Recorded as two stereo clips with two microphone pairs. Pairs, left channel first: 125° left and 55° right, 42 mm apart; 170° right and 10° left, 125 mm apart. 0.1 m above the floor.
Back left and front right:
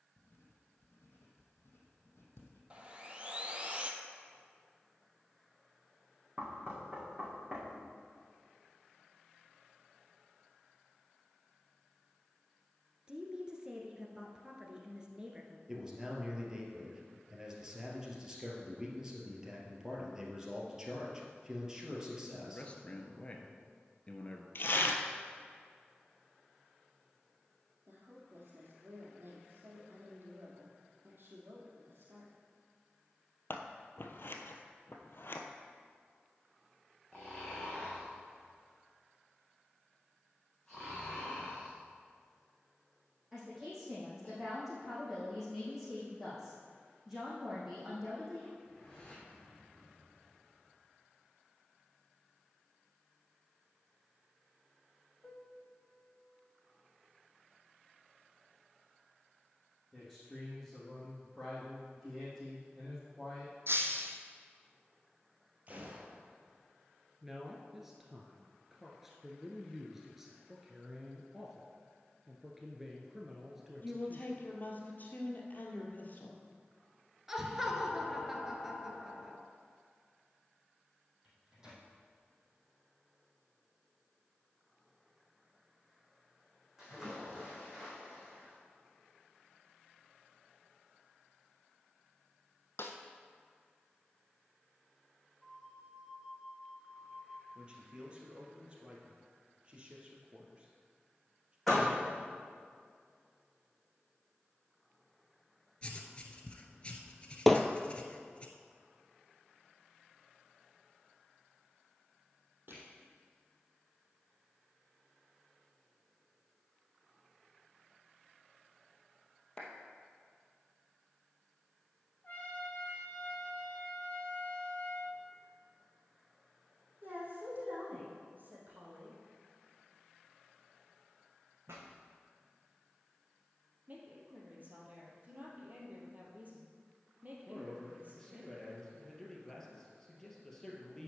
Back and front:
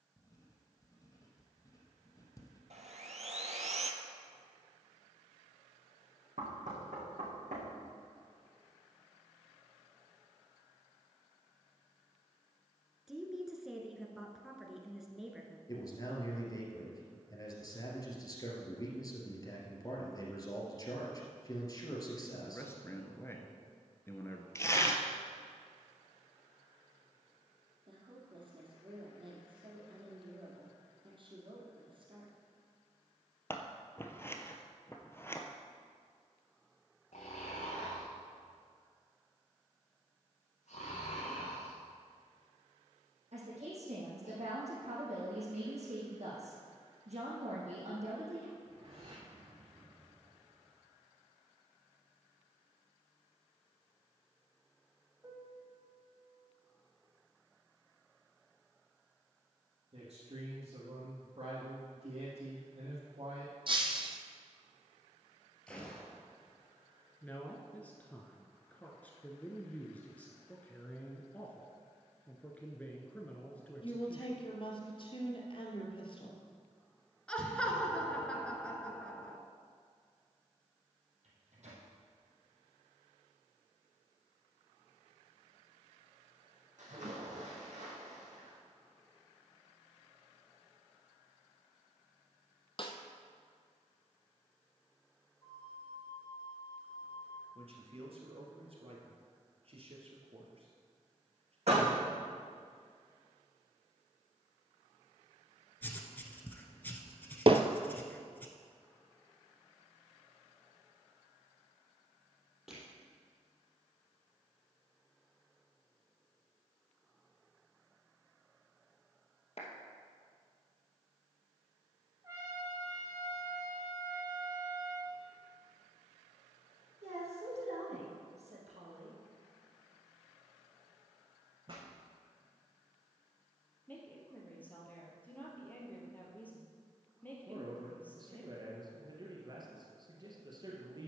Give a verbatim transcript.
Do you mean to say that you have bought property in this neighborhood? It was now near the daybreak, and as the savages discovered the weakness of the attacking party, they resolved to charge, feeling sure of The success. rest ran away, and when I The hopelessness grew at length so unendurable that she woke with a start. As the case stands, the balance of probabilities may be stated thus. John Hornby undoubtedly The extremes of unbridled gaiety and of quiet. Now at this time, carts were little used except for carrying offal and for conveying criminals to You will execution. take your musketoon and your pistol. When she feels her openness ripen, she shifts her quarters. Yes, so did I, said Polly. Make inquiries, Albert. Do not be angry without reason. Make Moreover, her inquiries. cigarette items and the dirty glasses suggested a certain leisure.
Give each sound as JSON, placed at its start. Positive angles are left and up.
{"t": 0.2, "sound": "writing", "azimuth_deg": 130, "distance_m": 1.8}
{"t": 2.7, "sound": "sawing", "azimuth_deg": 5, "distance_m": 0.9}
{"t": 6.4, "sound": "knocking", "azimuth_deg": 5, "distance_m": 4.0}
{"t": 13.1, "sound": "a woman speaking", "azimuth_deg": -75, "distance_m": 1.3}
{"t": 15.7, "sound": "a man speaking", "azimuth_deg": -125, "distance_m": 2.5}
{"t": 22.4, "sound": "a man speaking", "azimuth_deg": 145, "distance_m": 1.3}
{"t": 24.6, "sound": "tearing paper", "azimuth_deg": 125, "distance_m": 1.0}
{"t": 27.9, "sound": "a woman speaking", "azimuth_deg": -35, "distance_m": 3.0}
{"t": 33.5, "sound": "scissors", "azimuth_deg": 120, "distance_m": 0.9}
{"t": 37.1, "sound": "snoring", "azimuth_deg": -150, "distance_m": 3.0}
{"t": 43.3, "sound": "a woman speaking", "azimuth_deg": 30, "distance_m": 4.0}
{"t": 48.6, "sound": "a whoosh", "azimuth_deg": 50, "distance_m": 4.0}
{"t": 55.2, "sound": "a piano", "azimuth_deg": 70, "distance_m": 3.0}
{"t": 59.9, "sound": "a man speaking", "azimuth_deg": 40, "distance_m": 4.0}
{"t": 63.7, "sound": "breaking glass", "azimuth_deg": -35, "distance_m": 1.0}
{"t": 65.7, "sound": "a gunshot", "azimuth_deg": -95, "distance_m": 1.7}
{"t": 67.2, "sound": "a man speaking", "azimuth_deg": -120, "distance_m": 1.1}
{"t": 73.8, "sound": "a woman speaking", "azimuth_deg": 160, "distance_m": 2.0}
{"t": 77.3, "sound": "laughter", "azimuth_deg": -110, "distance_m": 1.1}
{"t": 81.2, "sound": "a microwave", "azimuth_deg": 15, "distance_m": 2.5}
{"t": 86.8, "sound": "a splash", "azimuth_deg": 20, "distance_m": 3.5}
{"t": 92.8, "sound": "a snare drum", "azimuth_deg": 145, "distance_m": 1.1}
{"t": 95.4, "sound": "a flute", "azimuth_deg": -135, "distance_m": 2.0}
{"t": 97.5, "sound": "a man speaking", "azimuth_deg": 0, "distance_m": 2.5}
{"t": 101.7, "sound": "a door slam", "azimuth_deg": 40, "distance_m": 4.0}
{"t": 105.8, "sound": "writing", "azimuth_deg": 135, "distance_m": 0.9}
{"t": 107.5, "sound": "hammering", "azimuth_deg": 40, "distance_m": 0.6}
{"t": 112.7, "sound": "crushing", "azimuth_deg": -80, "distance_m": 3.0}
{"t": 119.6, "sound": "a clap", "azimuth_deg": -165, "distance_m": 2.0}
{"t": 122.2, "sound": "a trumpet", "azimuth_deg": 70, "distance_m": 3.0}
{"t": 127.0, "sound": "a woman speaking", "azimuth_deg": -10, "distance_m": 4.0}
{"t": 131.7, "sound": "a pop", "azimuth_deg": -40, "distance_m": 2.0}
{"t": 133.9, "sound": "a woman speaking", "azimuth_deg": -95, "distance_m": 2.5}
{"t": 137.5, "sound": "a man speaking", "azimuth_deg": 50, "distance_m": 2.5}